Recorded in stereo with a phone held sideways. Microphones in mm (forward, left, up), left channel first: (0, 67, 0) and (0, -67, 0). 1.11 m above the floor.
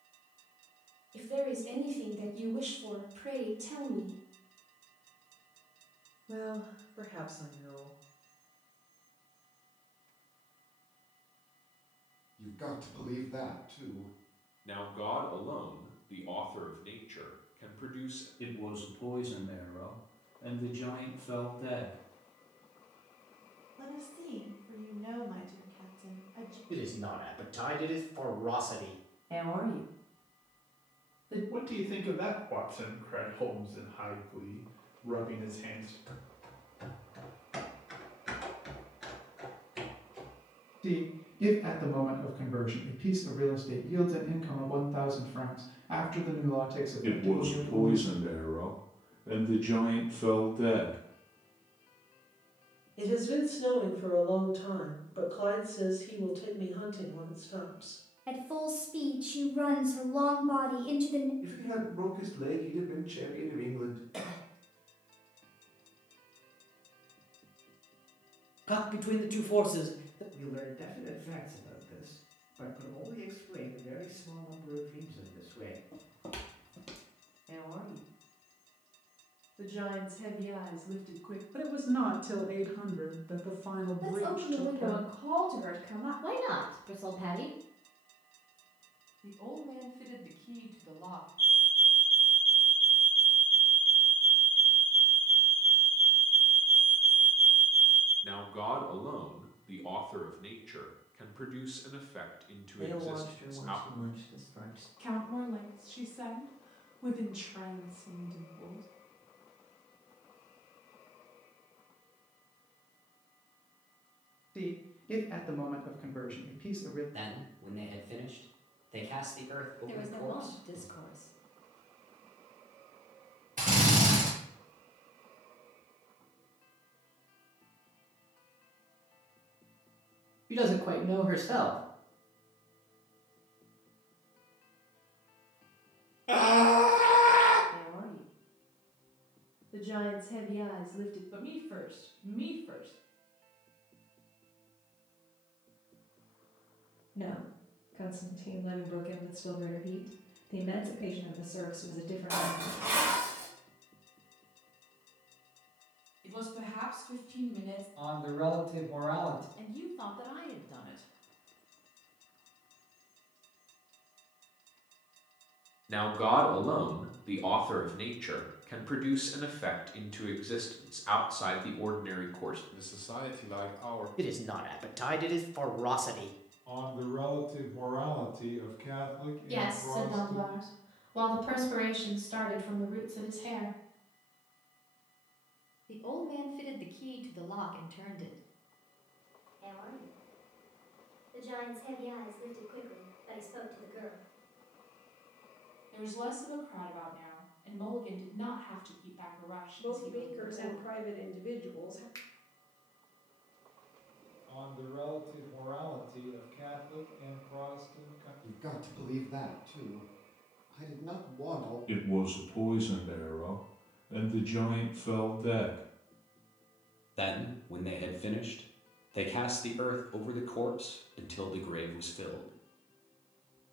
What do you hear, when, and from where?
1.1 s a woman speaking: 60° right (ahead or behind), 1.2 m
6.3 s a woman speaking: 30° right (ahead or behind), 1.3 m
12.4 s a man speaking: 10° left (ahead or behind), 1.8 m
14.7 s a man speaking: 60° left (ahead or behind), 0.6 m
18.4 s a man speaking: 30° left (ahead or behind), 1.0 m
23.8 s a woman speaking: 25° right (ahead or behind), 0.9 m
26.7 s a man speaking: 45° right (ahead or behind), 1.9 m
29.3 s a woman speaking: 35° right (ahead or behind), 1.8 m
31.5 s a man speaking: 15° right (ahead or behind), 1.1 m
36.1 s running footsteps: centre (ahead or behind), 1.5 m
40.8 s a man speaking: 50° right (ahead or behind), 2.0 m
47.0 s a man speaking: 15° right (ahead or behind), 0.8 m
53.0 s a woman speaking: 55° left (ahead or behind), 1.2 m
58.3 s a woman speaking: 10° right (ahead or behind), 0.8 m
61.4 s a man speaking: 65° right (ahead or behind), 1.3 m
64.1 s a cough: 5° right (ahead or behind), 0.7 m
68.7 s a man speaking: 80° left, 0.6 m
70.3 s a man speaking: 15° left (ahead or behind), 1.7 m
75.9 s footsteps: 25° left (ahead or behind), 1.2 m; by 77.0 s 5° right (ahead or behind), 1.1 m
77.5 s a woman speaking: 5° left (ahead or behind), 1.0 m
81.5 s a woman speaking: 15° right (ahead or behind), 0.7 m
84.0 s a woman speaking: 75° right (ahead or behind), 0.7 m
86.2 s a woman speaking: 10° right (ahead or behind), 0.5 m
89.2 s a woman speaking: 25° right (ahead or behind), 1.0 m
91.4 s a fire alarm: 20° left (ahead or behind), 1.0 m
98.2 s a man speaking: centre (ahead or behind), 0.8 m
102.8 s a man speaking: 40° right (ahead or behind), 1.9 m
105.0 s a woman speaking: 5° right (ahead or behind), 1.4 m
114.5 s a man speaking: 10° left (ahead or behind), 0.7 m
117.1 s a man speaking: 60° right (ahead or behind), 1.0 m
119.9 s a woman speaking: 60° left (ahead or behind), 0.6 m
123.6 s a drill: 75° right (ahead or behind), 1.3 m
130.5 s a man speaking: 25° right (ahead or behind), 0.7 m
136.3 s a scream: 80° left, 0.7 m
137.7 s a woman speaking: 35° left (ahead or behind), 0.5 m
141.3 s a woman speaking: 15° right (ahead or behind), 1.0 m
147.2 s a woman speaking: 75° left (ahead or behind), 0.6 m
152.3 s dishes clattering: 15° right (ahead or behind), 0.7 m
156.2 s a woman speaking: 55° right (ahead or behind), 1.7 m
158.0 s a man speaking: 45° right (ahead or behind), 1.9 m
159.6 s a woman speaking: 35° left (ahead or behind), 0.7 m
165.9 s a man speaking: 5° left (ahead or behind), 0.7 m
172.7 s a man speaking: 35° left (ahead or behind), 0.6 m
174.2 s a man speaking: centre (ahead or behind), 0.5 m
176.7 s a man speaking: 20° right (ahead or behind), 1.6 m
179.5 s a woman speaking: 50° right (ahead or behind), 1.9 m
185.9 s a woman speaking: 75° left (ahead or behind), 0.7 m
189.6 s a woman speaking: 50° right (ahead or behind), 1.7 m
195.9 s a woman speaking: 55° left (ahead or behind), 1.2 m
199.8 s a woman speaking: 85° left, 0.8 m
202.2 s a finger snap: 25° left (ahead or behind), 0.5 m
204.5 s a man speaking: 55° right (ahead or behind), 1.2 m
208.4 s a man speaking: 35° right (ahead or behind), 1.6 m
211.9 s a man speaking: 45° left (ahead or behind), 1.5 m
217.2 s a man speaking: 50° left (ahead or behind), 0.5 m